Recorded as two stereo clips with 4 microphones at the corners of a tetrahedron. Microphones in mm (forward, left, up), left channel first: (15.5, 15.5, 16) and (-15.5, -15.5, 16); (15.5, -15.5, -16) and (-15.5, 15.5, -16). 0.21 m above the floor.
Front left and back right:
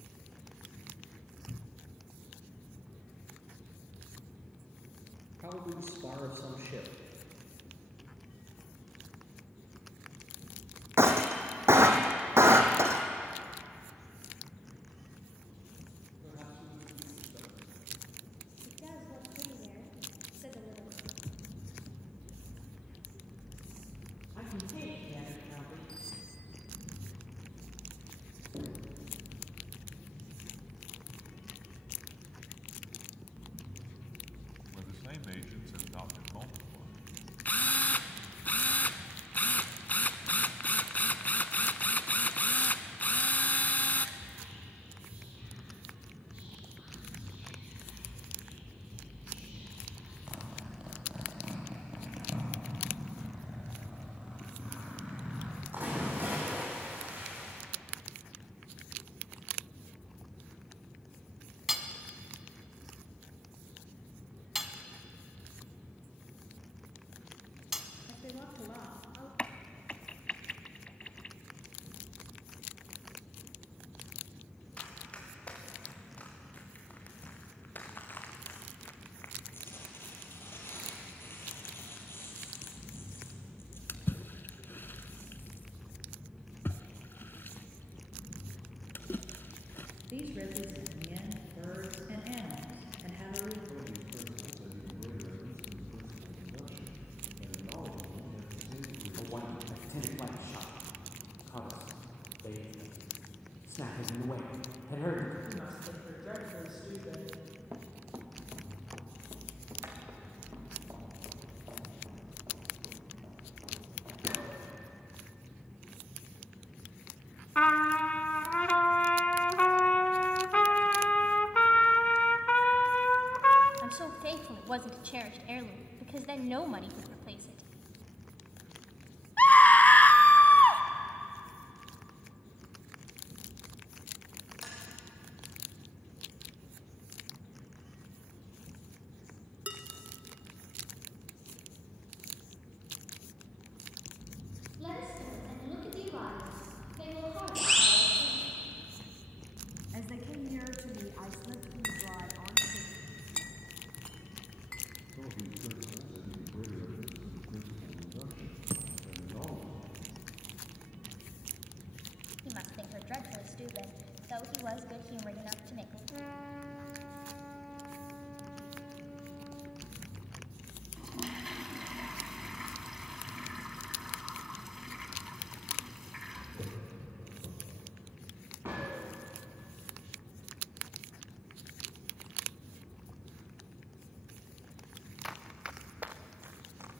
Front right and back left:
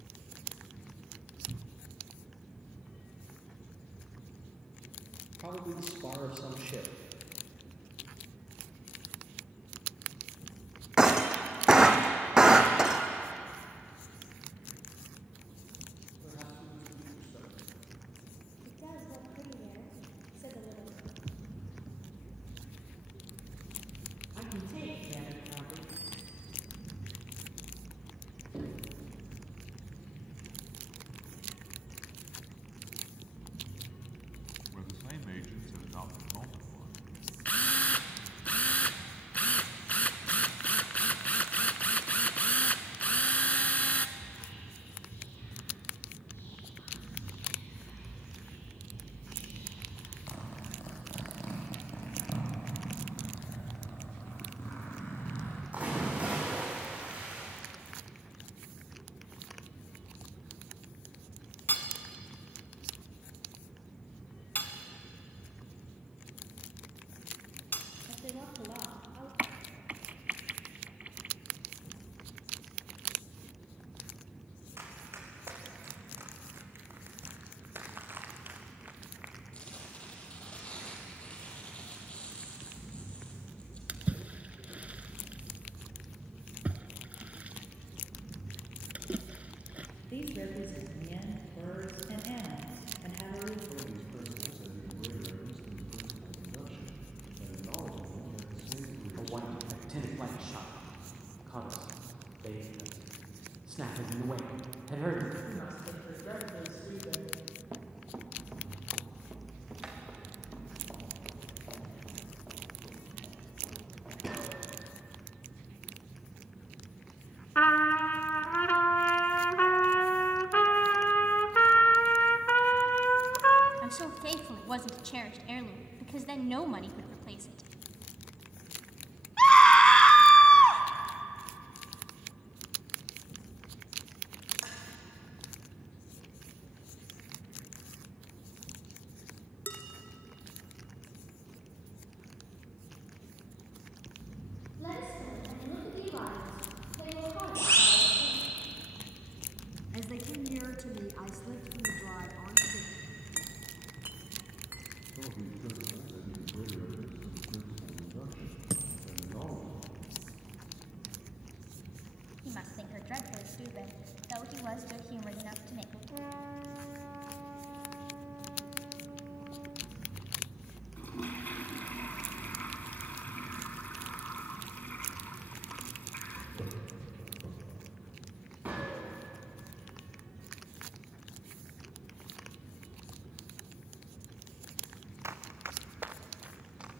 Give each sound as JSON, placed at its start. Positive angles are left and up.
{"t": 1.5, "sound": "a cupboard door", "azimuth_deg": 120, "distance_m": 0.9}
{"t": 5.4, "sound": "a man speaking", "azimuth_deg": -155, "distance_m": 4.0}
{"t": 11.0, "sound": "breaking glass", "azimuth_deg": -150, "distance_m": 2.0}
{"t": 16.2, "sound": "a man speaking", "azimuth_deg": -85, "distance_m": 7.0}
{"t": 18.6, "sound": "a woman speaking", "azimuth_deg": -50, "distance_m": 4.5}
{"t": 21.1, "sound": "footsteps", "azimuth_deg": -175, "distance_m": 0.7}
{"t": 24.4, "sound": "a woman speaking", "azimuth_deg": 75, "distance_m": 8.5}
{"t": 25.9, "sound": "a bicycle bell", "azimuth_deg": -25, "distance_m": 7.0}
{"t": 28.5, "sound": "knocking", "azimuth_deg": -160, "distance_m": 6.0}
{"t": 34.7, "sound": "a man speaking", "azimuth_deg": -25, "distance_m": 1.2}
{"t": 37.5, "sound": "a drill", "azimuth_deg": 0, "distance_m": 0.9}
{"t": 44.2, "sound": "whispering", "azimuth_deg": -70, "distance_m": 9.0}
{"t": 50.3, "sound": "a zipper", "azimuth_deg": -65, "distance_m": 6.5}
{"t": 55.7, "sound": "a splash", "azimuth_deg": -170, "distance_m": 10.0}
{"t": 61.7, "sound": "hammering", "azimuth_deg": -50, "distance_m": 1.6}
{"t": 68.1, "sound": "a woman speaking", "azimuth_deg": 80, "distance_m": 3.5}
{"t": 69.4, "sound": "a crack", "azimuth_deg": 100, "distance_m": 0.6}
{"t": 74.8, "sound": "running footsteps", "azimuth_deg": 110, "distance_m": 6.0}
{"t": 79.5, "sound": "tearing paper", "azimuth_deg": 15, "distance_m": 4.0}
{"t": 83.9, "sound": "a splash", "azimuth_deg": 80, "distance_m": 0.8}
{"t": 90.1, "sound": "a woman speaking", "azimuth_deg": -85, "distance_m": 5.0}
{"t": 93.7, "sound": "a man speaking", "azimuth_deg": -145, "distance_m": 7.0}
{"t": 99.2, "sound": "a man speaking", "azimuth_deg": 60, "distance_m": 6.0}
{"t": 105.5, "sound": "a woman speaking", "azimuth_deg": -50, "distance_m": 10.0}
{"t": 107.7, "sound": "running footsteps", "azimuth_deg": 175, "distance_m": 2.0}
{"t": 114.2, "sound": "a gunshot", "azimuth_deg": -140, "distance_m": 4.0}
{"t": 117.5, "sound": "a trumpet", "azimuth_deg": -10, "distance_m": 0.8}
{"t": 123.8, "sound": "a woman speaking", "azimuth_deg": -110, "distance_m": 1.1}
{"t": 129.4, "sound": "a scream", "azimuth_deg": 15, "distance_m": 1.3}
{"t": 134.6, "sound": "tapping", "azimuth_deg": 140, "distance_m": 6.5}
{"t": 139.7, "sound": "dishes clattering", "azimuth_deg": -80, "distance_m": 2.0}
{"t": 144.8, "sound": "a woman speaking", "azimuth_deg": -60, "distance_m": 9.5}
{"t": 147.6, "sound": "a siren", "azimuth_deg": -45, "distance_m": 5.5}
{"t": 149.9, "sound": "a woman speaking", "azimuth_deg": -140, "distance_m": 1.4}
{"t": 151.8, "sound": "a clink", "azimuth_deg": 110, "distance_m": 1.1}
{"t": 155.2, "sound": "a man speaking", "azimuth_deg": 0, "distance_m": 5.5}
{"t": 158.7, "sound": "a dropped coin", "azimuth_deg": -150, "distance_m": 1.0}
{"t": 162.4, "sound": "a woman speaking", "azimuth_deg": 175, "distance_m": 1.3}
{"t": 166.1, "sound": "a trumpet", "azimuth_deg": 135, "distance_m": 1.3}
{"t": 171.0, "sound": "a toilet flushing", "azimuth_deg": -55, "distance_m": 1.6}
{"t": 176.6, "sound": "laughter", "azimuth_deg": -150, "distance_m": 6.0}
{"t": 178.7, "sound": "a gunshot", "azimuth_deg": -170, "distance_m": 9.5}
{"t": 185.2, "sound": "running footsteps", "azimuth_deg": 140, "distance_m": 1.3}